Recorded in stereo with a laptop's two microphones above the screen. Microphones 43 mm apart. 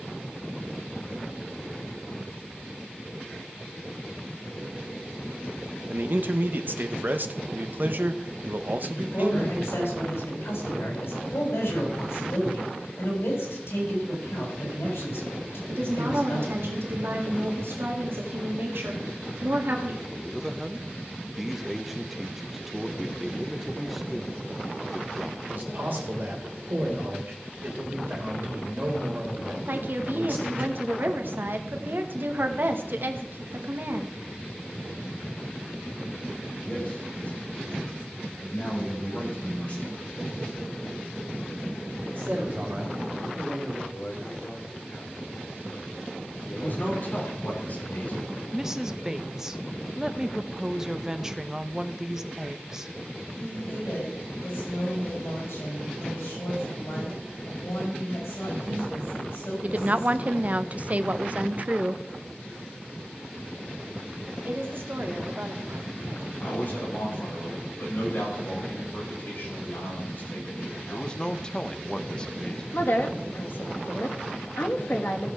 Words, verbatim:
In the intermediate state of rest, new pleasure, you will also be Over angry. excess with his new customer is a full measure of possibility and omits to take into account the connections made to It does not previous allow value. attention to be mindful of the strivings of human nature, nor have we. On the other hand, these ancient teachers taught with inimitable skill the It is gods. possible that, with fuller knowledge, it would be found to be no more alone than Lycurgus, who went to the riverside, prepared to do her best to execute the command. Yes, but now we have the right to be merciful. It said it was all right. Just wait till the word is over. It was no telling what this occasion. Missus Bates, let me propose your venturing on one of these eggs. He hated the slow mid-launching on the shores of life of one who had sought intimacy so You did not want him now to say what was untrue. It is the story of the butterfly. I always had a bonfire lit, but no doubt the volcanic replication of the island was taken into There account. was no telling what this occasion. Mother, I said afterward, I'm afraid I look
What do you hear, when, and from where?
5.9 s a man speaking: 50° right (ahead or behind), 0.8 m
8.9 s a man speaking: 75° left (ahead or behind), 6.5 m
15.7 s a woman speaking: 70° right (ahead or behind), 1.8 m
20.1 s a man speaking: 5° right (ahead or behind), 0.9 m
25.4 s a man speaking: 50° right (ahead or behind), 3.5 m
29.7 s a woman speaking: 55° right (ahead or behind), 1.3 m
36.6 s a man speaking: 30° left (ahead or behind), 4.5 m
42.1 s a man speaking: 50° right (ahead or behind), 3.5 m
43.9 s a man speaking: 50° left (ahead or behind), 2.5 m
46.5 s a man speaking: 40° left (ahead or behind), 3.5 m
48.5 s a woman speaking: 15° right (ahead or behind), 0.6 m
53.4 s a woman speaking: 80° left, 6 m
59.6 s a woman speaking: 40° right (ahead or behind), 0.5 m
64.4 s a woman speaking: 60° right (ahead or behind), 1.8 m
66.4 s a man speaking: 55° left (ahead or behind), 5.5 m
70.9 s a man speaking: 20° left (ahead or behind), 0.7 m
72.7 s a woman speaking: 60° left (ahead or behind), 1.8 m